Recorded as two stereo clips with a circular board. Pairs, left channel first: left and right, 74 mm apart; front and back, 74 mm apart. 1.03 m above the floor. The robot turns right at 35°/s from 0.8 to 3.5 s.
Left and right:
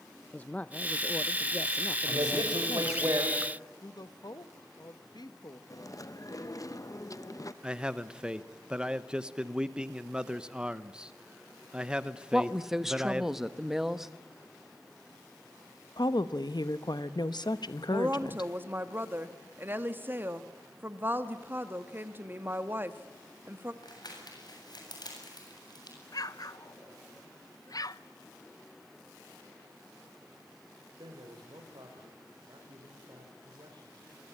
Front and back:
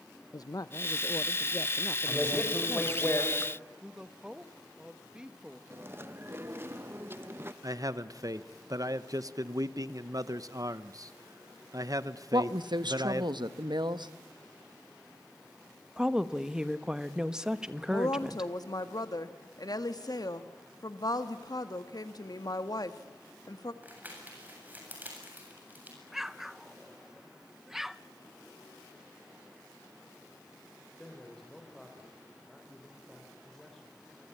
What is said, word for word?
His mother was ordered to get enough. And there's different points where... I haven't faith, but I have just been weeping in Mother's arms. I haven't faith, what with those troubles have... at the mills? Probably he required no such encouragement. Moronto was my brother, and Eliseo from Val di Pardo came to me, my wife, and for...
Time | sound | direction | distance
0.3 | a woman speaking | 25° left | 0.5 m
2.1 | a man speaking | 90° right | 5 m
3.8 | a woman speaking | 100° left | 1.6 m
5.7 | chewing | 125° left | 0.9 m
7.6 | a man speaking | 165° right | 0.9 m
12.3 | a woman speaking | 175° right | 1.2 m
16.0 | a woman speaking | 100° left | 1.2 m
17.9 | a woman speaking | 30° right | 1.7 m
23.8 | crumpling | 115° left | 7.5 m
26.1 | an explosion | 95° left | 0.7 m
31.0 | a man speaking | 85° right | 4 m